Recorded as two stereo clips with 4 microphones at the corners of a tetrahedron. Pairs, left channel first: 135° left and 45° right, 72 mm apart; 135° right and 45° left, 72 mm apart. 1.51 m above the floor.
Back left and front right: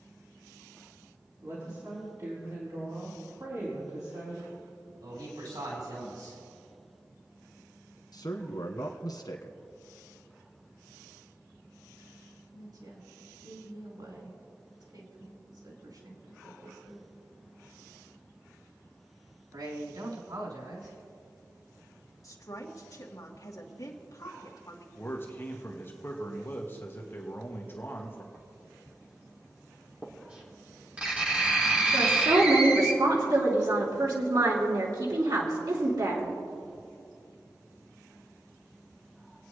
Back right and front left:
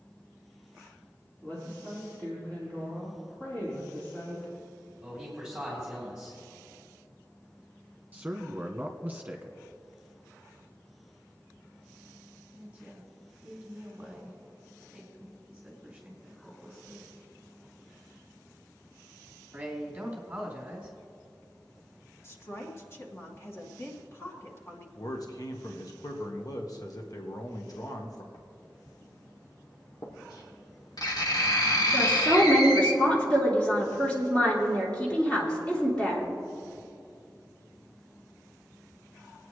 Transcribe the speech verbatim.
Let the sun stoop and draw, pray with the sun. Oh, he presides illness. Sir, you are not mistaken. Pray, don't apologize. Striped Chipmunk has a big pocket on the... Words came from his quivering lips as if they were only drawn from... There are so many responsibilities on a person's mind when they're keeping house, isn't there?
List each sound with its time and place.
1.4 s a woman speaking: 70° right, 4 m
5.0 s a man speaking: 35° right, 4 m
8.1 s a man speaking: 110° left, 1.2 m
12.5 s a woman speaking: 30° right, 4.5 m
19.5 s a man speaking: 30° right, 3.5 m
22.2 s a woman speaking: 170° left, 1.8 m
24.9 s a man speaking: 165° right, 1.4 m
28.3 s writing: 115° right, 2.5 m
31.9 s a woman speaking: 65° right, 3.5 m